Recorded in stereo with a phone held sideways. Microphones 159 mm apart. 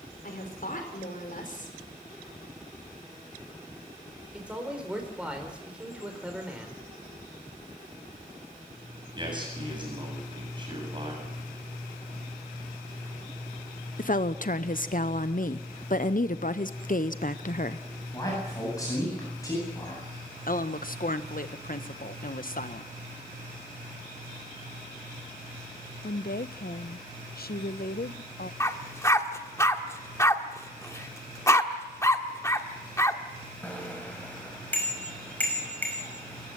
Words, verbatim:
I have thought, more or less. It's always worthwhile speaking to a clever man. Yes, he is noted, she replied. The fellow turned his scowl on me, but Anita brought his gaze back to her. White folks need tea party. Ellen looked scornfully at the principal and was silent. When day came, she related all...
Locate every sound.
0.2 s a woman speaking: 60° left (ahead or behind), 5 m
4.3 s a man speaking: 5° right (ahead or behind), 4 m
9.2 s a man speaking: 30° right (ahead or behind), 8 m
14.0 s a woman speaking: 60° left (ahead or behind), 0.8 m
18.1 s a man speaking: 20° left (ahead or behind), 9 m
20.5 s a woman speaking: 60° left (ahead or behind), 1.3 m
26.0 s a woman speaking: 75° left (ahead or behind), 0.7 m
28.6 s a dog barking: 20° left (ahead or behind), 1.3 m
33.6 s a bicycle bell: 10° left (ahead or behind), 5.5 m